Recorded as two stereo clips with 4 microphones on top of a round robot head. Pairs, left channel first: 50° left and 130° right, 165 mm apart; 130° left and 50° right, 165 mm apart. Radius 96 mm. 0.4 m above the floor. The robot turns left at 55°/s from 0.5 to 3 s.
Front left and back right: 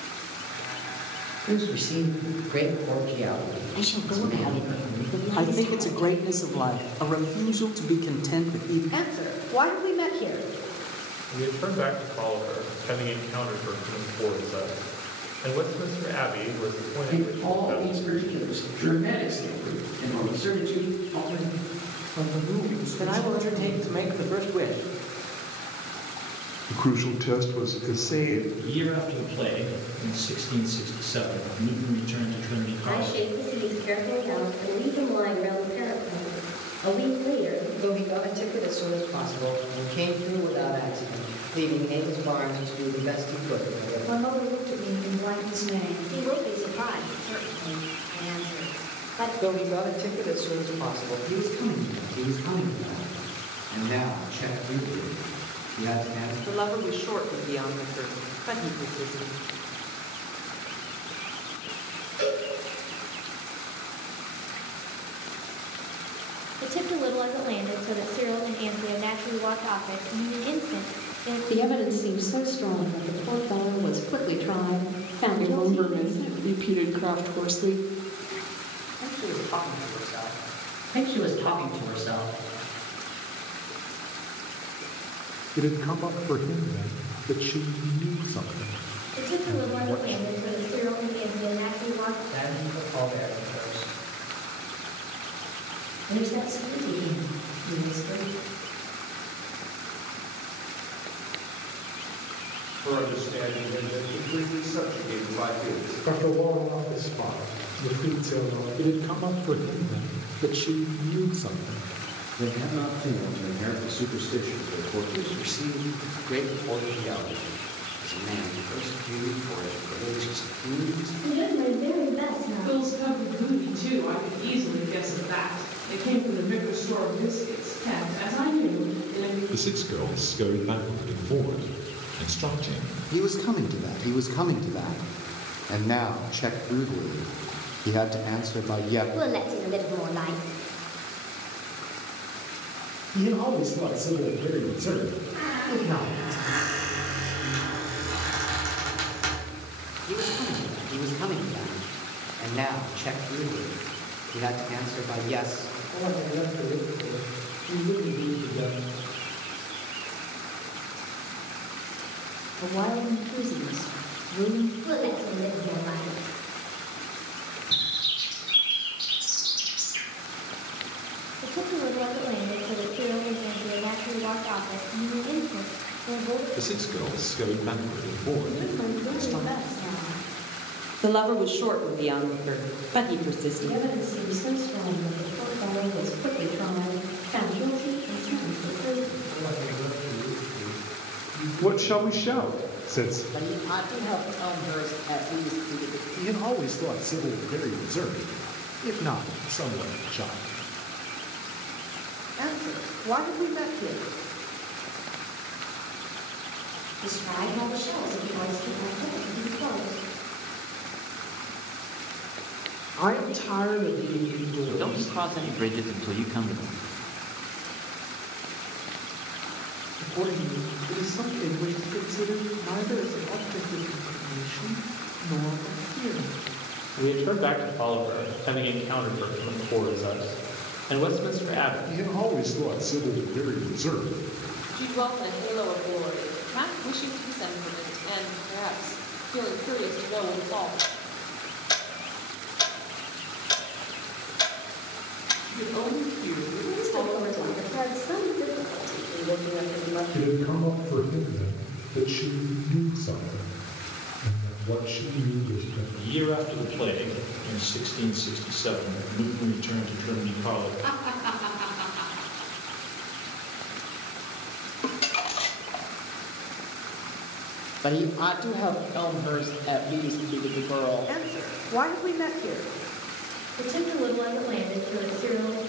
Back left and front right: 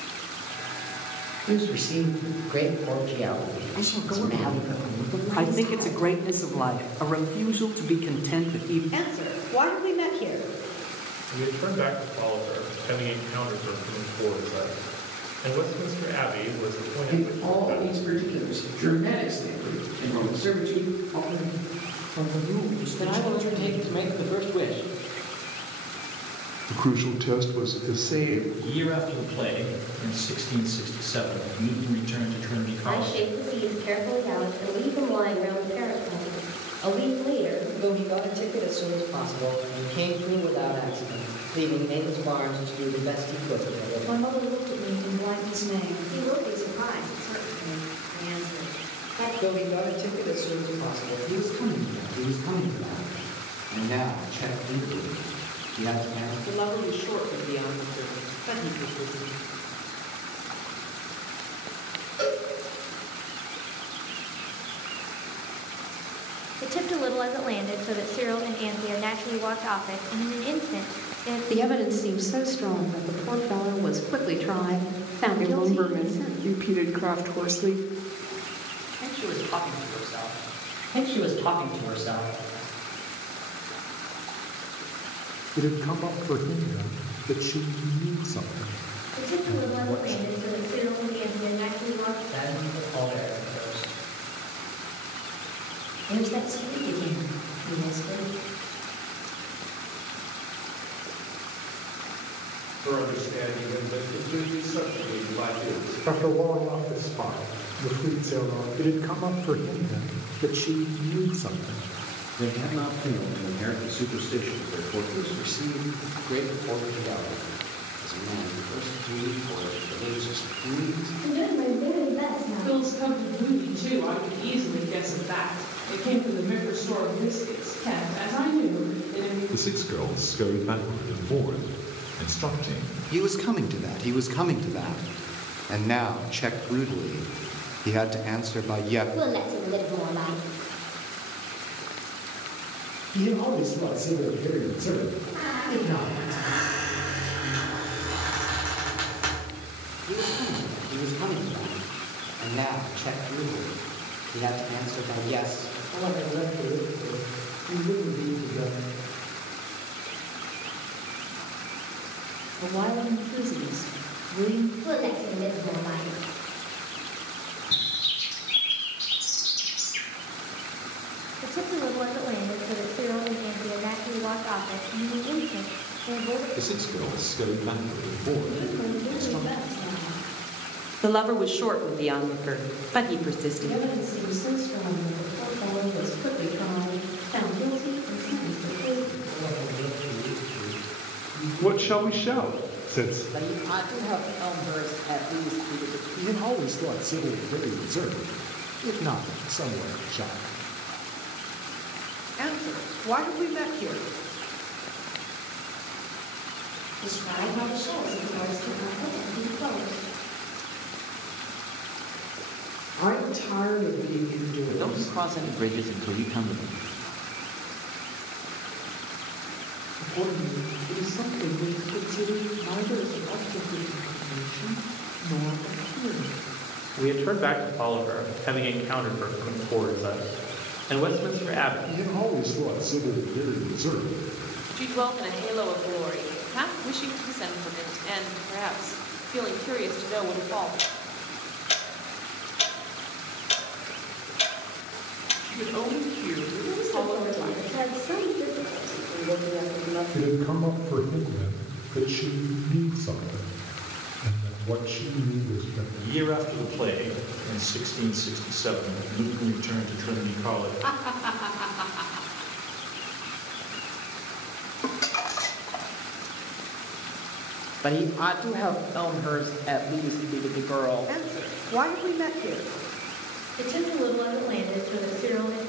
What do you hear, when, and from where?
1.5 s a man speaking: 55° right, 2.0 m; by 4.8 s 140° right, 2.0 m
3.8 s a woman speaking: 65° left, 1.1 m
5.4 s a man speaking: 70° left, 0.8 m
8.9 s a woman speaking: 100° left, 1.0 m
11.3 s a man speaking: 30° right, 1.6 m
17.1 s a man speaking: 115° right, 3.5 m
21.3 s a man speaking: 65° right, 1.6 m
23.0 s a man speaking: 170° left, 1.2 m
26.7 s a man speaking: 10° right, 1.0 m
28.6 s a man speaking: 140° right, 3 m
32.9 s a woman speaking: 35° left, 2 m
37.8 s a man speaking: 100° right, 2.0 m
44.1 s a woman speaking: 95° right, 1.9 m
46.1 s a woman speaking: 50° right, 1.6 m
49.4 s a man speaking: 150° left, 1.5 m
51.3 s a man speaking: 110° right, 3 m
56.5 s a woman speaking: 135° left, 1.1 m
62.2 s a cowbell: 115° right, 3 m
66.6 s a woman speaking: 145° right, 0.9 m
71.5 s a woman speaking: 40° left, 1.2 m
75.4 s a woman speaking: 115° right, 0.9 m
79.0 s a man speaking: 55° left, 1.4 m
80.9 s a man speaking: 110° right, 3 m
85.6 s a man speaking: 110° left, 0.8 m
89.2 s a woman speaking: 160° left, 2 m
92.3 s a man speaking: 175° right, 3 m
96.1 s a woman speaking: 140° right, 3 m
102.8 s a man speaking: 85° right, 1.9 m
106.1 s a man speaking: 25° left, 1.3 m
108.8 s a man speaking: 115° right, 0.9 m
112.4 s a man speaking: 160° right, 1.2 m
115.1 s a man speaking: 45° right, 1.4 m
121.2 s a woman speaking: 160° right, 2.5 m
122.6 s a woman speaking: 130° right, 2.5 m
129.5 s a man speaking: 160° right, 1.2 m
133.1 s a man speaking: 45° left, 0.8 m
139.2 s a woman speaking: 50° right, 1.0 m
143.1 s a man speaking: 165° left, 2 m
145.3 s a squeak: 130° right, 2.5 m
150.1 s a man speaking: 55° right, 1.3 m
155.9 s a man speaking: 20° left, 1.9 m
162.6 s a woman speaking: 10° right, 1.2 m
164.8 s a woman speaking: 130° right, 3 m
167.7 s a bird: 170° left, 2.5 m
171.4 s a woman speaking: 105° right, 0.8 m
176.6 s a man speaking: 30° right, 1.2 m
178.4 s a woman speaking: 105° left, 1.4 m
181.0 s a woman speaking: 135° right, 1.1 m
183.6 s a woman speaking: straight behind, 2.5 m
189.3 s a man speaking: 95° right, 3.5 m
191.6 s a man speaking: 75° left, 0.7 m
193.3 s a woman speaking: 5° right, 1.1 m
196.2 s a man speaking: 30° right, 0.8 m
202.4 s a woman speaking: 155° right, 1.1 m
207.0 s a woman speaking: 170° right, 3.5 m
213.0 s a woman speaking: 130° left, 1.4 m
214.7 s a man speaking: 70° right, 0.8 m
220.0 s a woman speaking: 145° left, 1.1 m
227.0 s a man speaking: 60° left, 1.3 m
231.9 s a man speaking: 40° right, 1.1 m
234.8 s a woman speaking: 35° left, 1.1 m
240.8 s ticking: 105° left, 0.8 m
245.4 s a woman speaking: 30° left, 1.5 m
246.8 s a woman speaking: 10° right, 1.6 m
250.1 s a man speaking: 25° left, 2 m
255.9 s a man speaking: 15° left, 1.4 m
260.8 s laughter: 145° right, 2 m
264.8 s crumpling: 70° left, 0.7 m
267.8 s a woman speaking: 60° left, 0.8 m
271.1 s a woman speaking: 5° right, 0.8 m
273.6 s a woman speaking: 85° right, 2 m